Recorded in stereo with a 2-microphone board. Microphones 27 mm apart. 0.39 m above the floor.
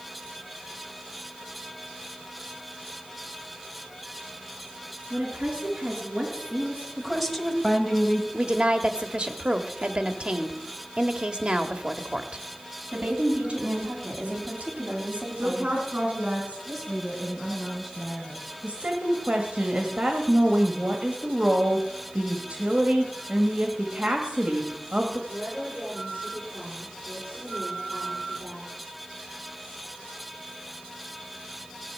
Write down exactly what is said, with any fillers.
When a person has what seems the question of binding the... We denied that sufficient proof had been obtained in the case now before the court. The bathing beach at Nantucket is a particularly safe one. This reader is an unvarnished narrative. The second question is that of knowing what is the role, the utility, and the efficacy of the...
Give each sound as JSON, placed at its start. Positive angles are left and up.
{"t": 5.1, "sound": "a woman speaking", "side_deg": -60, "distance_m": 6.0}
{"t": 7.0, "sound": "a woman speaking", "side_deg": -5, "distance_m": 2.0}
{"t": 8.3, "sound": "a woman speaking", "side_deg": -45, "distance_m": 1.3}
{"t": 12.9, "sound": "a woman speaking", "side_deg": -70, "distance_m": 3.5}
{"t": 15.4, "sound": "a woman speaking", "side_deg": -55, "distance_m": 4.0}
{"t": 16.7, "sound": "a woman speaking", "side_deg": -10, "distance_m": 3.5}
{"t": 18.6, "sound": "a woman speaking", "side_deg": -60, "distance_m": 1.6}
{"t": 25.3, "sound": "a woman speaking", "side_deg": -85, "distance_m": 9.5}